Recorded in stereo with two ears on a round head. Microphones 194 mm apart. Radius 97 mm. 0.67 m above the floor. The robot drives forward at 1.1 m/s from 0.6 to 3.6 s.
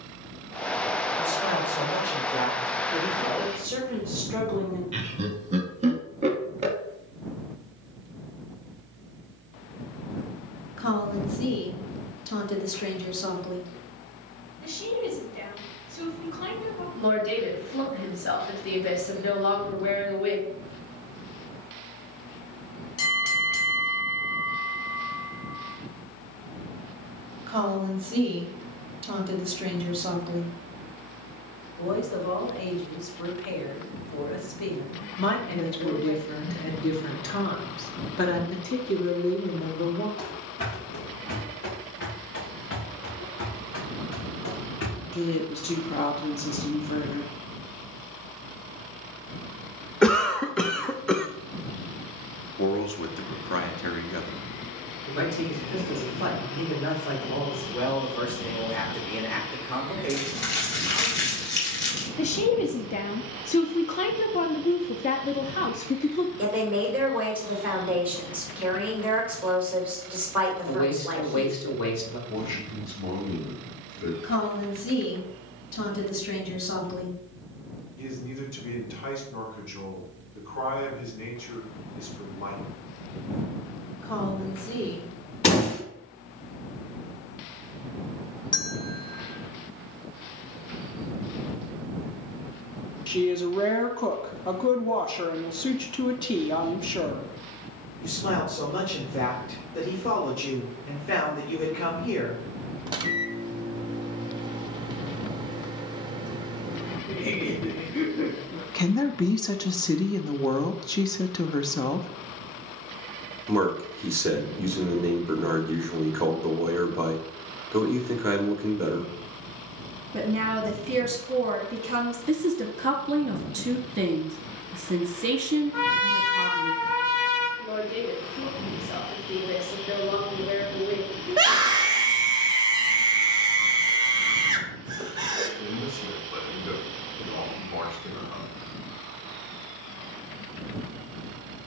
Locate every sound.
1.2 s a man speaking: 10° left (ahead or behind), 3 m; by 3.3 s 25° left (ahead or behind), 1.2 m
3.4 s a woman speaking: 15° right (ahead or behind), 2 m; by 4.8 s 10° right (ahead or behind), 2.5 m
4.9 s laughter: 30° right (ahead or behind), 1.1 m
10.8 s a woman speaking: 70° left (ahead or behind), 1.7 m
14.6 s a woman speaking: 45° left (ahead or behind), 3 m
16.9 s a woman speaking: 75° left (ahead or behind), 4 m
23.0 s a bell: 70° left (ahead or behind), 1.2 m
27.5 s a woman speaking: 25° right (ahead or behind), 1.5 m
31.7 s a woman speaking: 75° left (ahead or behind), 2.5 m
35.2 s a woman speaking: 55° left (ahead or behind), 1.6 m
40.2 s running footsteps: 25° left (ahead or behind), 4 m; by 45.0 s 75° left (ahead or behind), 4 m
45.1 s a woman speaking: 30° left (ahead or behind), 0.7 m
50.0 s a cough: 5° left (ahead or behind), 0.5 m
52.6 s a man speaking: 60° left (ahead or behind), 1.0 m
55.1 s a man speaking: 70° left (ahead or behind), 3 m
57.7 s a man speaking: 10° left (ahead or behind), 2 m
60.1 s crumpling: 15° left (ahead or behind), 2 m
62.2 s a woman speaking: 35° left (ahead or behind), 0.5 m
66.4 s a woman speaking: 10° right (ahead or behind), 3 m
70.7 s a man speaking: 75° left (ahead or behind), 2.5 m
72.3 s a man speaking: 65° left (ahead or behind), 3 m
74.2 s a woman speaking: 65° left (ahead or behind), 4 m
78.0 s a man speaking: 80° left, 3.5 m
84.0 s a woman speaking: 10° left (ahead or behind), 2 m
85.4 s a door slam: 30° left (ahead or behind), 2.5 m
88.5 s a bell: 20° left (ahead or behind), 0.9 m
93.1 s a woman speaking: 20° left (ahead or behind), 1.0 m
98.0 s a man speaking: 40° left (ahead or behind), 1.7 m
102.9 s a microwave: 20° right (ahead or behind), 0.5 m
107.1 s laughter: 25° left (ahead or behind), 1.1 m
108.7 s a woman speaking: 20° left (ahead or behind), 0.5 m
113.5 s a man speaking: 10° right (ahead or behind), 1.1 m
120.1 s a woman speaking: 30° right (ahead or behind), 1.5 m
122.3 s a woman speaking: 35° right (ahead or behind), 1.4 m
125.7 s a trumpet: 75° left (ahead or behind), 3.5 m
127.6 s a woman speaking: 45° left (ahead or behind), 1.5 m
131.3 s a scream: 20° right (ahead or behind), 0.9 m
135.6 s a man speaking: 80° left, 3.5 m